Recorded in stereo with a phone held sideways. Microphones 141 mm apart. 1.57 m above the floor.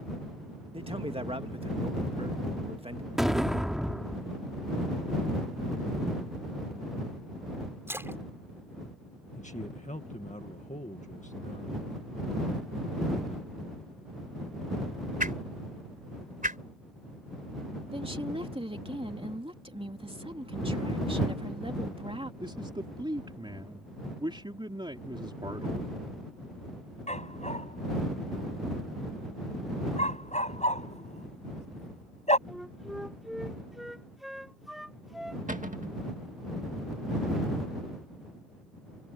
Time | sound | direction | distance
0.7 | a man speaking | 45° right (ahead or behind) | ?
3.2 | an explosion | centre (ahead or behind) | ?
7.9 | a splash | 20° right (ahead or behind) | ?
9.3 | a man speaking | 60° left (ahead or behind) | ?
15.2 | a whoosh | 80° right | ?
17.9 | a woman speaking | 40° right (ahead or behind) | ?
22.4 | a man speaking | 35° right (ahead or behind) | ?
27.1 | a dog barking | 55° left (ahead or behind) | ?
32.5 | a flute | centre (ahead or behind) | ?
35.5 | a cupboard door | 65° right (ahead or behind) | ?